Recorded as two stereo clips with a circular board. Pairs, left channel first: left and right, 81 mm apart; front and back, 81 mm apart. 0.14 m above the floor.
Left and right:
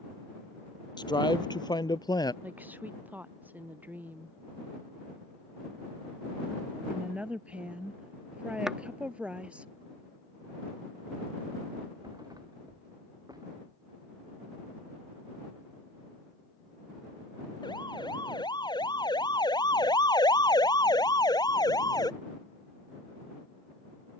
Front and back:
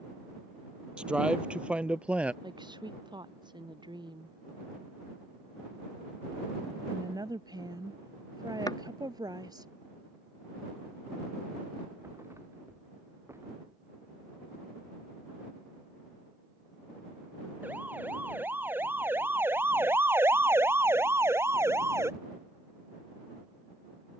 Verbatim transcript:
Strive to find a plant. Like sweet thoughts in a dream. In another pan, fry a cup of rice.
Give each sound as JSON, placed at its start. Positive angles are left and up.
{"t": 1.0, "sound": "a man speaking", "azimuth_deg": 105}
{"t": 2.4, "sound": "a woman speaking", "azimuth_deg": -160}
{"t": 6.9, "sound": "a woman speaking", "azimuth_deg": -165}
{"t": 8.7, "sound": "a thud", "azimuth_deg": -10}
{"t": 12.0, "sound": "a thud", "azimuth_deg": -125}
{"t": 17.6, "sound": "a siren", "azimuth_deg": 115}